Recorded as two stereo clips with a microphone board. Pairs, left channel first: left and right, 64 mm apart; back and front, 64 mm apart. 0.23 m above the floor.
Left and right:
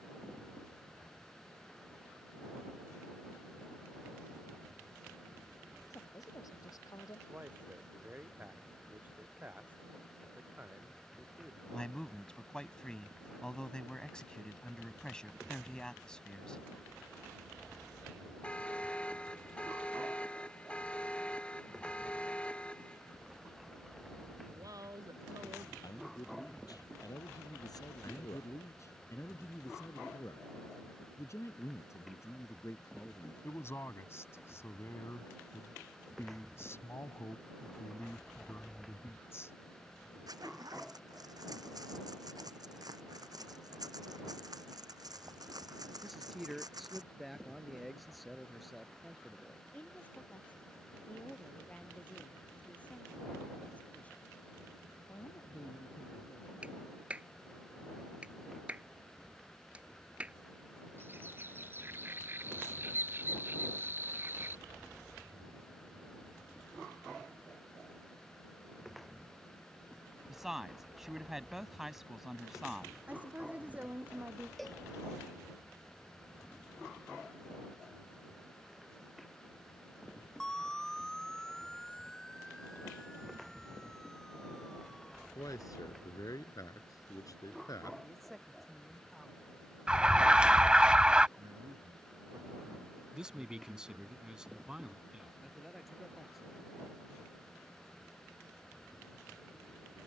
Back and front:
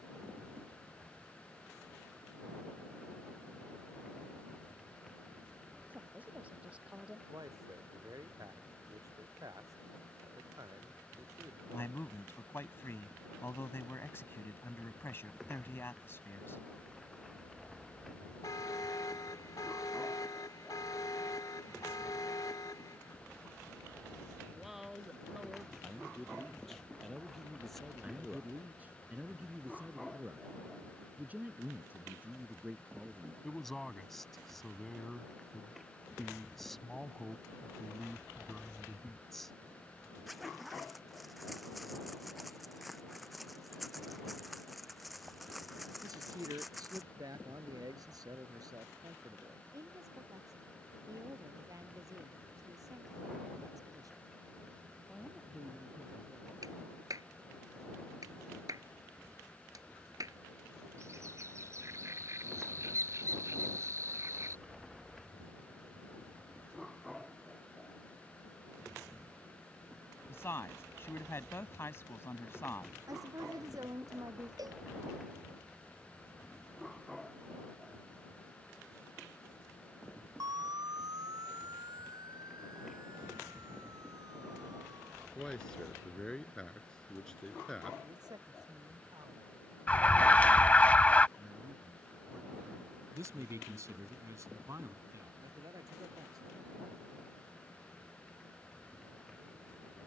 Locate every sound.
5.9 s a woman speaking: 65° left; by 7.2 s 75° left
7.3 s a man speaking: 25° right
11.7 s a man speaking: 160° left
18.4 s a buzzer: 160° left
24.5 s a woman speaking: 85° right
25.8 s a man speaking: 95° left
28.0 s a man speaking: 60° left
33.4 s a man speaking: 95° left
40.3 s a zipper: 90° right
46.0 s a man speaking: straight ahead
49.7 s a woman speaking: 20° left
55.1 s a woman speaking: 90° left
56.6 s a clap: 20° right
61.0 s a bird: 40° right
70.3 s a woman speaking: 170° right
73.1 s a woman speaking: 25° right
74.6 s a cowbell: straight ahead
80.4 s a siren: 10° left; by 85.2 s 5° left
85.3 s a man speaking: 100° left
88.0 s a man speaking: straight ahead
89.9 s an alarm: 145° right
91.4 s a man speaking: 90° right
93.1 s a man speaking: 15° right
95.4 s a man speaking: 5° right